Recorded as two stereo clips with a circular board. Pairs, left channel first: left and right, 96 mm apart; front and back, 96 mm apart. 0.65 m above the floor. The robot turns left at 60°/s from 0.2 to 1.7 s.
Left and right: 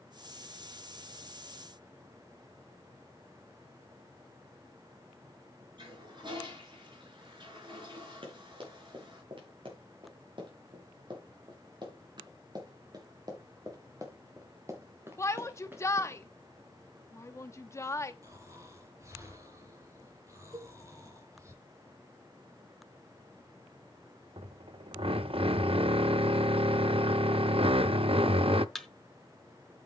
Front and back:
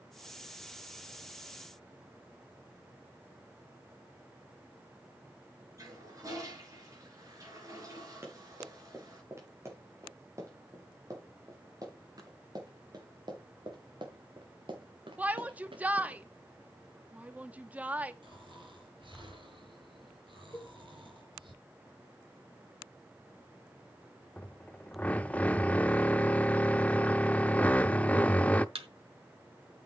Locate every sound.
5.8 s a toilet flushing: 125° right, 6 m
8.2 s running footsteps: 115° right, 5.5 m; by 16.2 s 165° right, 3 m
15.2 s a shout: 115° left, 0.9 m
18.2 s snoring: 145° right, 4.5 m
20.5 s a cowbell: 65° right, 2 m
24.4 s a drill: 75° right, 0.5 m
28.8 s a thud: 175° left, 1.2 m